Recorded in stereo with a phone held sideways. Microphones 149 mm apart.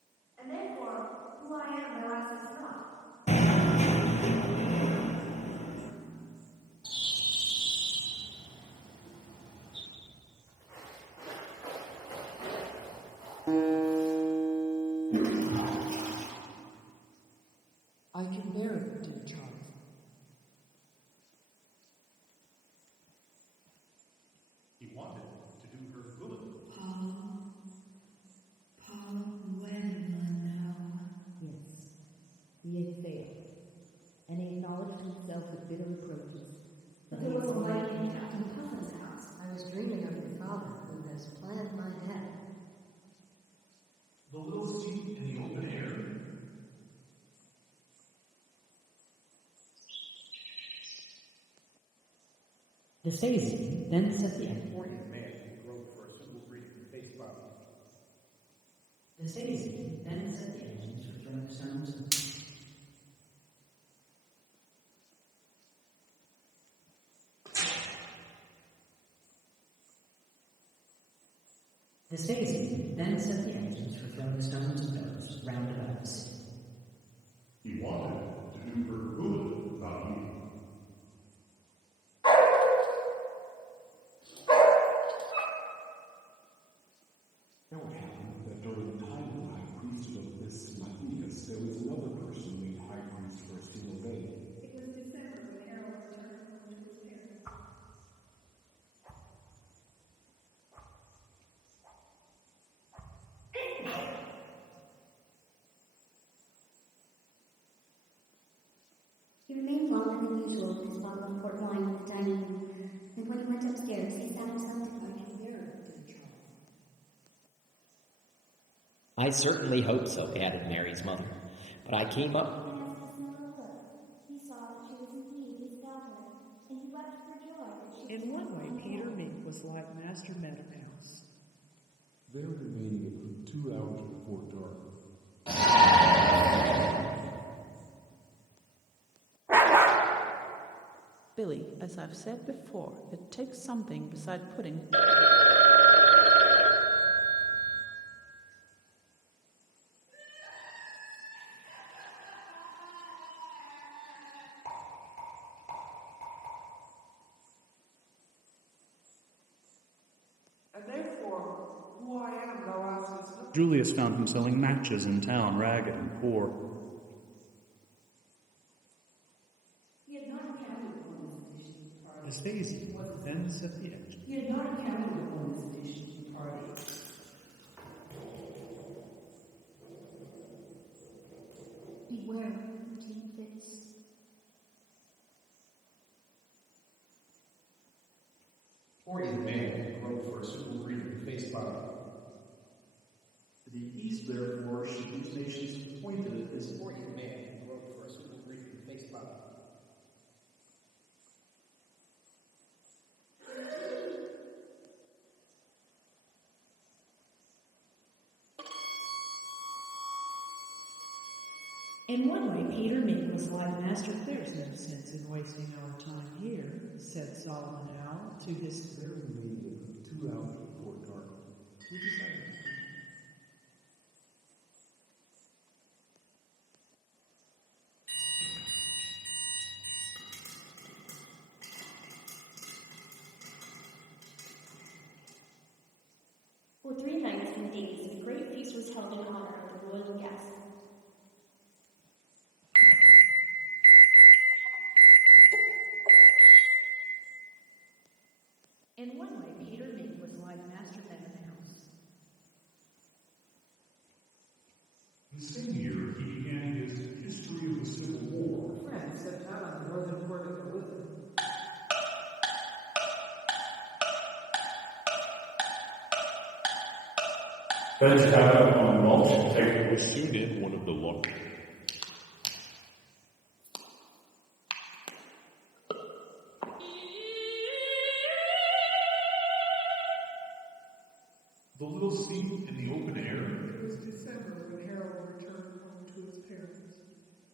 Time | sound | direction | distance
0.4 | a woman speaking | 5° left (ahead or behind) | 4.5 m
3.3 | knocking | 50° left (ahead or behind) | 0.6 m
6.8 | a bird | 35° left (ahead or behind) | 2 m
9.9 | footsteps | 10° left (ahead or behind) | 4.5 m
13.5 | a guitar | 20° right (ahead or behind) | 1.1 m
15.1 | a toilet flushing | 65° right (ahead or behind) | 3 m
18.1 | a woman speaking | 30° left (ahead or behind) | 1.1 m
24.8 | a man speaking | 5° left (ahead or behind) | 2.5 m
26.7 | a woman speaking | 60° right (ahead or behind) | 3 m
31.4 | a woman speaking | 55° left (ahead or behind) | 0.7 m
37.1 | a woman speaking | 85° left | 2.0 m
39.4 | a woman speaking | 25° right (ahead or behind) | 1.7 m
44.3 | a man speaking | 50° left (ahead or behind) | 5 m
49.8 | a bird | 65° right (ahead or behind) | 3 m
53.0 | a man speaking | 40° left (ahead or behind) | 0.7 m
54.7 | a man speaking | 15° left (ahead or behind) | 1.7 m
59.2 | a man speaking | 10° left (ahead or behind) | 4.5 m
62.1 | frying | centre (ahead or behind) | 0.8 m
67.5 | tearing paper | 20° right (ahead or behind) | 3 m
72.1 | a man speaking | 5° right (ahead or behind) | 1.8 m
77.6 | a man speaking | 35° left (ahead or behind) | 2.5 m
82.2 | a dog barking | 30° left (ahead or behind) | 0.9 m
87.7 | a man speaking | 25° left (ahead or behind) | 1.5 m
94.6 | a woman speaking | 75° right (ahead or behind) | 2.5 m
97.5 | a whoosh | 15° right (ahead or behind) | 1.1 m
103.5 | a sneeze | 5° right (ahead or behind) | 3 m
109.5 | a woman speaking | 55° left (ahead or behind) | 2.0 m
115.0 | a woman speaking | 65° right (ahead or behind) | 2.5 m
119.2 | a man speaking | 50° left (ahead or behind) | 0.6 m
122.7 | a woman speaking | 40° right (ahead or behind) | 1.6 m
128.1 | a woman speaking | 60° left (ahead or behind) | 0.7 m
132.3 | a man speaking | 40° right (ahead or behind) | 1.1 m
135.5 | a shout | 40° left (ahead or behind) | 4.5 m
139.5 | a dog barking | 15° right (ahead or behind) | 1.0 m
141.4 | a woman speaking | centre (ahead or behind) | 0.6 m
144.9 | a phone ringing | 50° right (ahead or behind) | 0.8 m
150.1 | crying | 70° left (ahead or behind) | 4 m
154.7 | a rattle | 70° left (ahead or behind) | 4 m
160.7 | a woman speaking | 15° left (ahead or behind) | 3 m
163.5 | a man speaking | 65° right (ahead or behind) | 0.5 m
170.1 | a woman speaking | 70° left (ahead or behind) | 3.5 m
172.2 | a man speaking | 60° left (ahead or behind) | 0.9 m
174.3 | a woman speaking | 75° left (ahead or behind) | 4 m
176.8 | writing | 10° right (ahead or behind) | 3.5 m
182.1 | a woman speaking | 30° right (ahead or behind) | 1.0 m
189.1 | a man speaking | 40° left (ahead or behind) | 3 m
193.7 | a man speaking | 25° left (ahead or behind) | 3 m
196.8 | a man speaking | 35° right (ahead or behind) | 1.9 m
203.4 | breathing | 65° left (ahead or behind) | 4 m
208.6 | a violin | 40° right (ahead or behind) | 1.1 m
212.1 | a woman speaking | 50° left (ahead or behind) | 1.3 m
214.3 | a woman speaking | 50° right (ahead or behind) | 0.9 m
218.9 | a man speaking | 25° right (ahead or behind) | 1.5 m
221.8 | a clink | 30° left (ahead or behind) | 2.5 m
228.1 | an alarm clock | 10° left (ahead or behind) | 4.5 m
230.2 | a pop | 20° left (ahead or behind) | 3 m
236.8 | a woman speaking | 45° left (ahead or behind) | 1.9 m
242.8 | an alarm | 40° right (ahead or behind) | 0.8 m
249.0 | a woman speaking | 5° right (ahead or behind) | 2.0 m
255.3 | a man speaking | 75° left (ahead or behind) | 4 m
258.7 | a man speaking | 10° left (ahead or behind) | 1.8 m
261.4 | ticking | 10° right (ahead or behind) | 1.6 m
268.0 | hammering | 70° left (ahead or behind) | 3 m
269.8 | a man speaking | 60° left (ahead or behind) | 0.6 m
271.2 | a crack | 35° left (ahead or behind) | 0.7 m
276.8 | singing | 35° right (ahead or behind) | 0.9 m
281.8 | a man speaking | 85° right | 1.9 m
283.7 | a woman speaking | 75° left (ahead or behind) | 1.6 m